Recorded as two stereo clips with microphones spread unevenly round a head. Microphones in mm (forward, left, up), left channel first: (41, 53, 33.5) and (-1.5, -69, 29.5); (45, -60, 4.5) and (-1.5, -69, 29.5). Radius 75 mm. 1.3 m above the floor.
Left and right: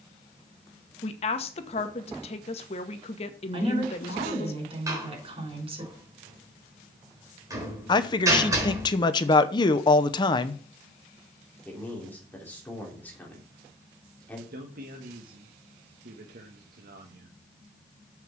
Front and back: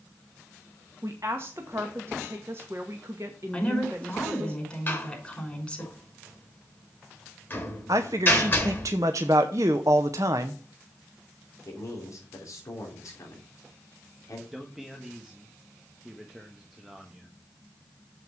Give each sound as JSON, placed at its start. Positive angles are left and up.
{"t": 1.0, "sound": "a woman speaking", "azimuth_deg": 120, "distance_m": 1.2}
{"t": 3.5, "sound": "a woman speaking", "azimuth_deg": -60, "distance_m": 5.5}
{"t": 4.9, "sound": "a door slam", "azimuth_deg": -40, "distance_m": 4.0}
{"t": 7.9, "sound": "a man speaking", "azimuth_deg": 130, "distance_m": 0.7}
{"t": 11.7, "sound": "a man speaking", "azimuth_deg": -10, "distance_m": 3.0}
{"t": 14.5, "sound": "a man speaking", "azimuth_deg": -90, "distance_m": 1.3}